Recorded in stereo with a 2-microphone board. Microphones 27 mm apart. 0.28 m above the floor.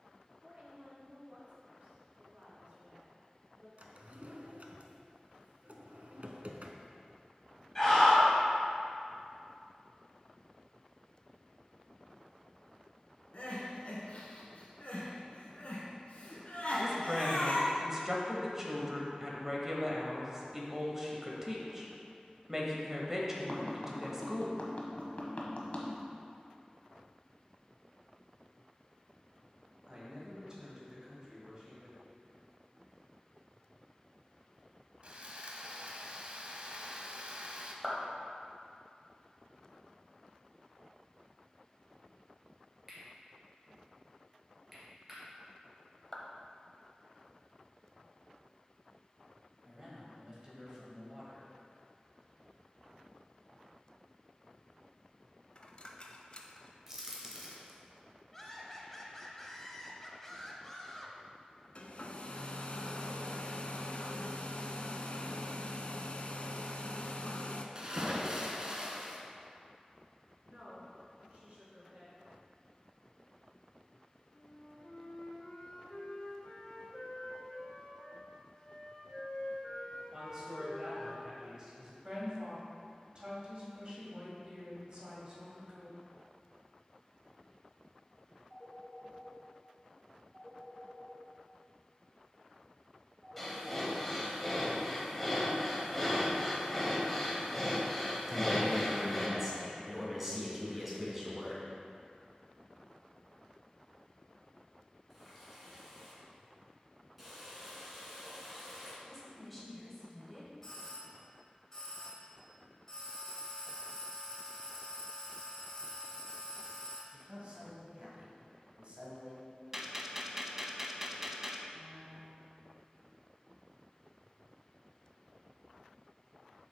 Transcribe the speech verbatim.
For anyone who wants first, good luck, Mister Miss Brown instructed the children at regular hours in all she could teach, making her bedchamber into their school. Story of that one, at least, was a friend farmer tucked his bushy white beard inside his own coat. In order to see if you'll be as good as your word.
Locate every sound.
0.4 s a woman speaking: 50° right (ahead or behind), 2.5 m
3.8 s a drawer: 65° right (ahead or behind), 0.6 m
7.8 s a scream: 15° left (ahead or behind), 1.9 m
13.3 s crying: 50° left (ahead or behind), 1.8 m
16.8 s a woman speaking: 15° right (ahead or behind), 0.9 m
23.5 s tapping: 50° left (ahead or behind), 1.0 m
29.9 s a man speaking: 30° right (ahead or behind), 2 m
35.0 s sawing: 45° right (ahead or behind), 0.7 m
37.8 s a clap: 5° right (ahead or behind), 1.4 m
42.9 s cutlery clinking: 10° right (ahead or behind), 2.5 m
46.1 s a clap: 15° left (ahead or behind), 0.9 m
49.6 s a man speaking: 30° right (ahead or behind), 1.7 m
55.5 s a dropped coin: 40° left (ahead or behind), 0.5 m
56.9 s a crack: 20° right (ahead or behind), 1.2 m
58.3 s laughter: 10° left (ahead or behind), 1.3 m
61.8 s a hair dryer: 50° left (ahead or behind), 0.5 m
67.8 s a splash: 30° right (ahead or behind), 0.9 m
70.5 s a woman speaking: 50° right (ahead or behind), 2.5 m
74.3 s a flute: 30° left (ahead or behind), 0.8 m
80.1 s a man speaking: 25° right (ahead or behind), 1.1 m
82.0 s a woman speaking: 35° right (ahead or behind), 1.8 m
88.5 s a phone ringing: 15° right (ahead or behind), 2.0 m
93.4 s breathing: 10° left (ahead or behind), 1.3 m
98.3 s a man speaking: 10° right (ahead or behind), 2.5 m
105.1 s a running tap: 5° right (ahead or behind), 2 m
109.0 s a woman speaking: centre (ahead or behind), 1.5 m
110.6 s a doorbell: 20° left (ahead or behind), 1.3 m
117.1 s a man speaking: 45° right (ahead or behind), 1.5 m
119.7 s a gunshot: 15° right (ahead or behind), 0.6 m
121.7 s a piano: 45° right (ahead or behind), 1.9 m